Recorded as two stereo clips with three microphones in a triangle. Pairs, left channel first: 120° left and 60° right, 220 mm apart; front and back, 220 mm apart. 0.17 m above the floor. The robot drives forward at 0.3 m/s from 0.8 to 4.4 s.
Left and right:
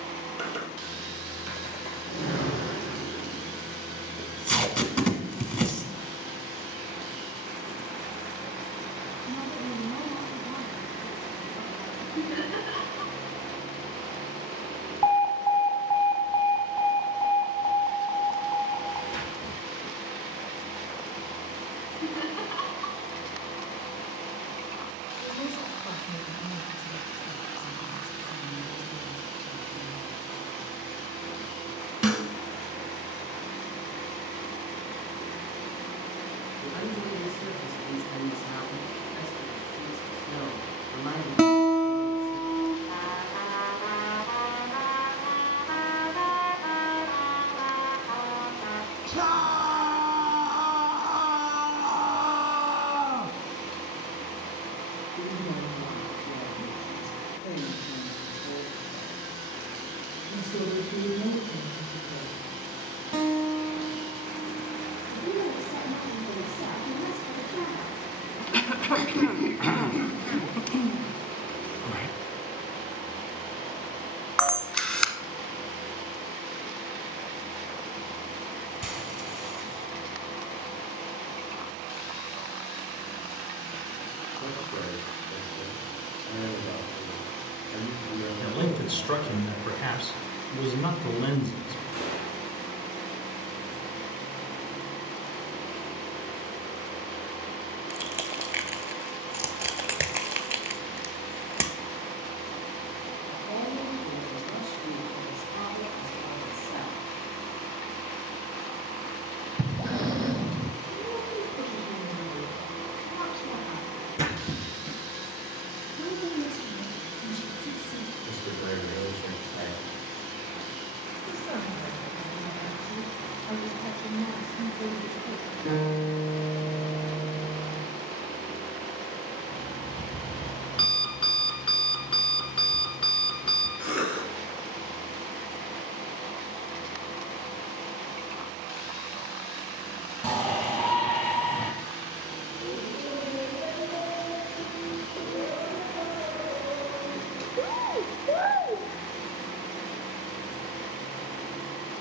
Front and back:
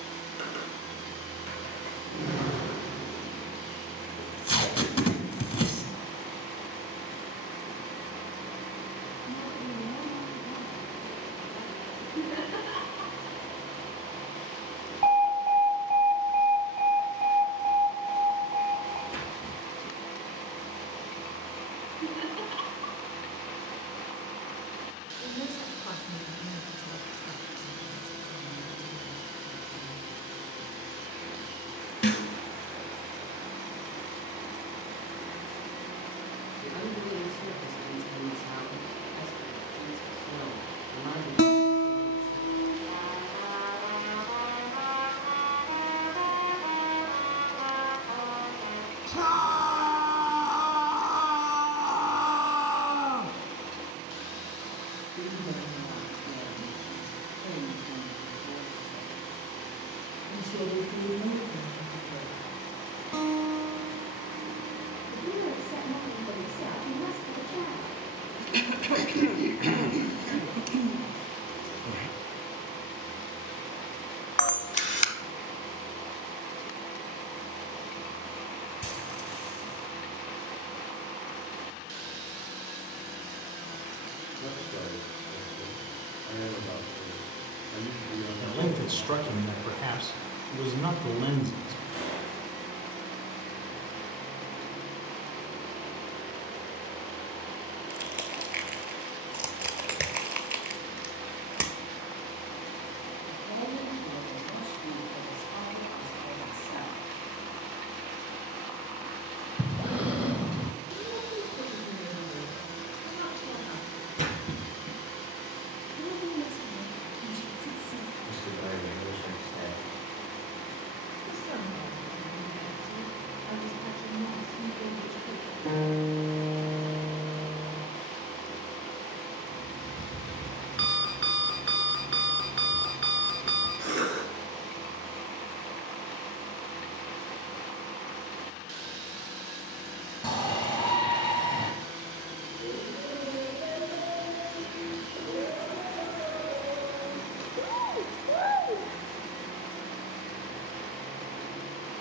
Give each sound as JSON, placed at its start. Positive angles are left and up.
{"t": 0.4, "sound": "typing on a keyboard", "azimuth_deg": -175, "distance_m": 2.0}
{"t": 2.0, "sound": "a whoosh", "azimuth_deg": 145, "distance_m": 3.5}
{"t": 4.2, "sound": "tape being pulled", "azimuth_deg": 35, "distance_m": 1.2}
{"t": 9.3, "sound": "a woman speaking", "azimuth_deg": 35, "distance_m": 1.2}
{"t": 12.2, "sound": "laughter", "azimuth_deg": 140, "distance_m": 2.5}
{"t": 15.0, "sound": "an alarm", "azimuth_deg": 175, "distance_m": 1.2}
{"t": 19.1, "sound": "a splash", "azimuth_deg": 100, "distance_m": 2.5}
{"t": 22.0, "sound": "laughter", "azimuth_deg": -175, "distance_m": 1.1}
{"t": 25.2, "sound": "a woman speaking", "azimuth_deg": 65, "distance_m": 1.5}
{"t": 32.0, "sound": "a snare drum", "azimuth_deg": 25, "distance_m": 0.8}
{"t": 36.6, "sound": "a man speaking", "azimuth_deg": 170, "distance_m": 1.0}
{"t": 41.4, "sound": "a guitar", "azimuth_deg": 25, "distance_m": 0.7}
{"t": 42.9, "sound": "a trumpet", "azimuth_deg": 160, "distance_m": 1.4}
{"t": 49.1, "sound": "a scream", "azimuth_deg": -120, "distance_m": 1.2}
{"t": 55.2, "sound": "a woman speaking", "azimuth_deg": 135, "distance_m": 4.0}
{"t": 60.3, "sound": "a woman speaking", "azimuth_deg": 135, "distance_m": 3.0}
{"t": 63.1, "sound": "a guitar", "azimuth_deg": -115, "distance_m": 0.6}
{"t": 65.1, "sound": "a woman speaking", "azimuth_deg": 160, "distance_m": 3.0}
{"t": 68.4, "sound": "throat clearing", "azimuth_deg": -160, "distance_m": 0.5}
{"t": 74.4, "sound": "a camera shutter", "azimuth_deg": 35, "distance_m": 0.7}
{"t": 78.8, "sound": "frying", "azimuth_deg": 25, "distance_m": 0.9}
{"t": 84.4, "sound": "a man speaking", "azimuth_deg": 170, "distance_m": 3.5}
{"t": 88.4, "sound": "a man speaking", "azimuth_deg": 145, "distance_m": 1.1}
{"t": 91.9, "sound": "a gunshot", "azimuth_deg": 165, "distance_m": 2.5}
{"t": 97.9, "sound": "crushing", "azimuth_deg": -140, "distance_m": 0.8}
{"t": 103.3, "sound": "a man speaking", "azimuth_deg": 145, "distance_m": 4.5}
{"t": 109.6, "sound": "breathing", "azimuth_deg": -105, "distance_m": 0.6}
{"t": 110.9, "sound": "a woman speaking", "azimuth_deg": -175, "distance_m": 2.5}
{"t": 114.2, "sound": "a splash", "azimuth_deg": -135, "distance_m": 2.5}
{"t": 116.0, "sound": "a woman speaking", "azimuth_deg": 135, "distance_m": 2.5}
{"t": 118.2, "sound": "a man speaking", "azimuth_deg": 115, "distance_m": 4.5}
{"t": 121.3, "sound": "a woman speaking", "azimuth_deg": -160, "distance_m": 3.0}
{"t": 125.7, "sound": "a guitar", "azimuth_deg": 160, "distance_m": 3.5}
{"t": 129.5, "sound": "an alarm clock", "azimuth_deg": -175, "distance_m": 1.5}
{"t": 133.8, "sound": "a cough", "azimuth_deg": -145, "distance_m": 3.0}
{"t": 140.2, "sound": "a shout", "azimuth_deg": 50, "distance_m": 1.2}
{"t": 142.5, "sound": "laughter", "azimuth_deg": -155, "distance_m": 3.5}
{"t": 147.6, "sound": "a bird", "azimuth_deg": -155, "distance_m": 0.5}